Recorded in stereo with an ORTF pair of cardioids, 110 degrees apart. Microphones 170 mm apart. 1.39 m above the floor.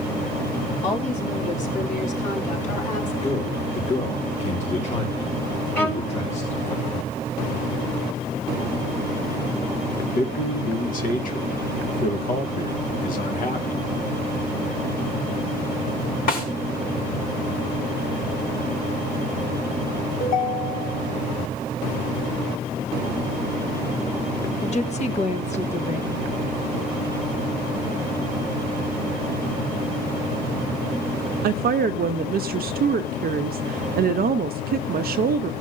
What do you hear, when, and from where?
0.8 s a woman speaking: 45° left, 3.5 m; by 3.1 s 50° left, 5 m
3.2 s a man speaking: 45° left, 4 m
5.8 s a violin: 10° left, 2.0 m
10.2 s a man speaking: 55° left, 1.6 m
16.3 s a snare drum: 65° left, 5.5 m
20.2 s a ringtone: 55° left, 2 m
24.6 s a woman speaking: 45° left, 1.5 m
31.4 s a woman speaking: 65° right, 0.5 m